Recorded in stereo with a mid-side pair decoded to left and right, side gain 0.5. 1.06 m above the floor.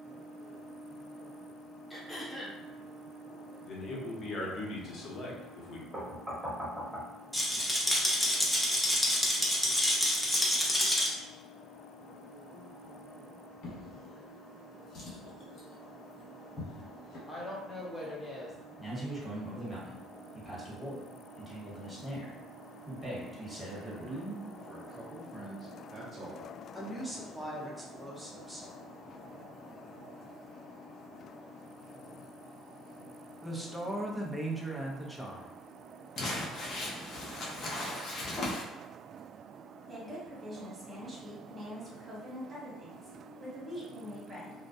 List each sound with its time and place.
1.9 s throat clearing: 15° left, 0.7 m
3.7 s a man speaking: 55° left, 0.9 m
5.9 s knocking: 20° right, 1.1 m
7.3 s a rattle: 5° left, 0.6 m
13.6 s a drawer: 65° left, 1.3 m
17.3 s a woman speaking: 10° left, 1.1 m
18.8 s a man speaking: 5° right, 1.3 m
23.7 s a man speaking: 35° right, 0.6 m
26.8 s a woman speaking: 5° right, 0.9 m
33.4 s a man speaking: straight ahead, 0.6 m
36.2 s crumpling: 50° left, 0.6 m
39.9 s a woman speaking: 25° right, 1.2 m